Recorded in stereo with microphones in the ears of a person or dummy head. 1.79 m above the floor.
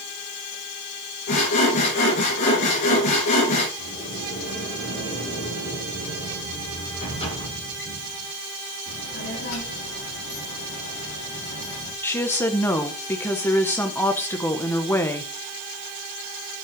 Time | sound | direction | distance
1.3 | sawing | 65° left (ahead or behind) | 3.5 m
3.8 | a sliding door | 35° left (ahead or behind) | 6 m
8.9 | a child speaking | 70° left (ahead or behind) | 4 m
12.0 | a woman speaking | 15° left (ahead or behind) | 1.3 m